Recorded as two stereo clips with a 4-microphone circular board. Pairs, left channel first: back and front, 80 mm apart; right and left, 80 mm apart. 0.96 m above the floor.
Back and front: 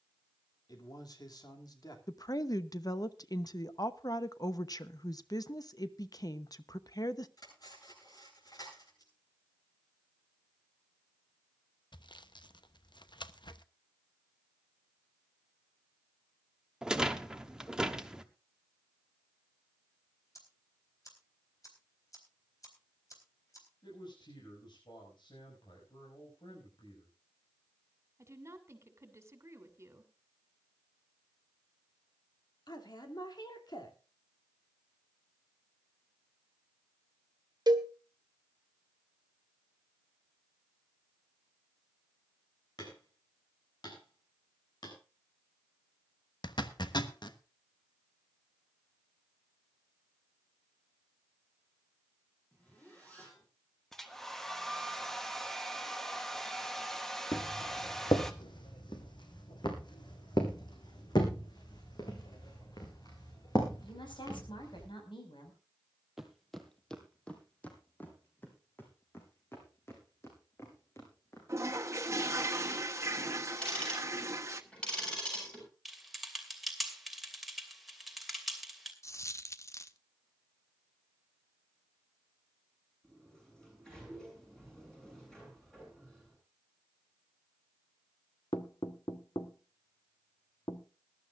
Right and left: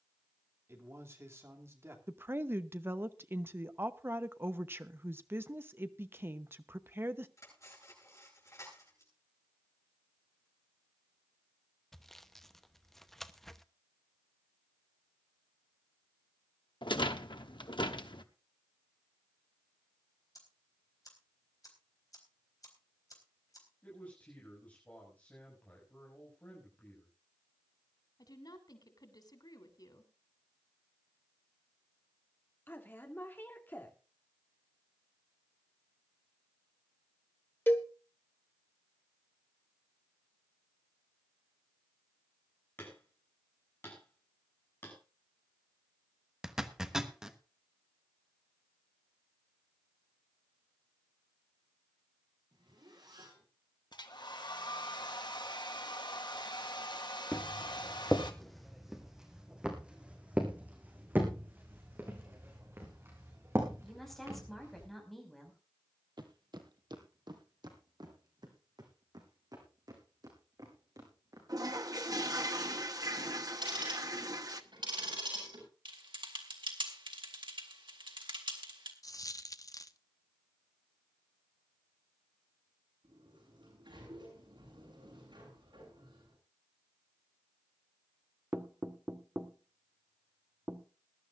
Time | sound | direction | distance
0.7 | a man speaking | 145° left | 2.5 m
2.1 | a woman speaking | 150° left | 0.9 m
7.4 | cutlery clinking | 145° right | 9 m
11.9 | sawing | 175° right | 0.9 m
16.8 | a rattle | 80° right | 1.1 m
20.4 | ticking | 135° right | 4 m
23.8 | a man speaking | 160° right | 6.5 m
28.2 | a woman speaking | 55° right | 3 m
32.7 | a woman speaking | 155° right | 2.5 m
37.7 | a cowbell | 25° right | 1.3 m
42.8 | hammering | 150° right | 7 m
46.4 | a zipper | 170° left | 1.1 m
52.5 | a zipper | 110° left | 6.5 m
53.9 | a hair dryer | 95° right | 1.4 m
57.3 | footsteps | 165° right | 2.5 m
63.8 | a woman speaking | straight behind | 5.5 m
66.2 | footsteps | 85° left | 2 m
71.5 | a toilet flushing | 50° left | 1.0 m
73.6 | ticking | 105° left | 7 m
75.8 | typing on a keyboard | 90° left | 2.5 m
79.0 | a dropped coin | 130° right | 0.6 m
83.0 | a sliding door | 100° left | 8 m
88.5 | knocking | 155° left | 1.2 m